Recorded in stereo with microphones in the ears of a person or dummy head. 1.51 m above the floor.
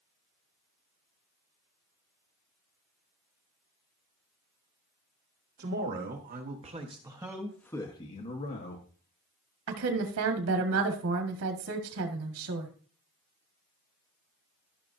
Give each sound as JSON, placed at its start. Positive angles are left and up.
{"t": 5.6, "sound": "a man speaking", "side_deg": -50, "distance_m": 2.0}
{"t": 9.7, "sound": "a woman speaking", "side_deg": -75, "distance_m": 1.6}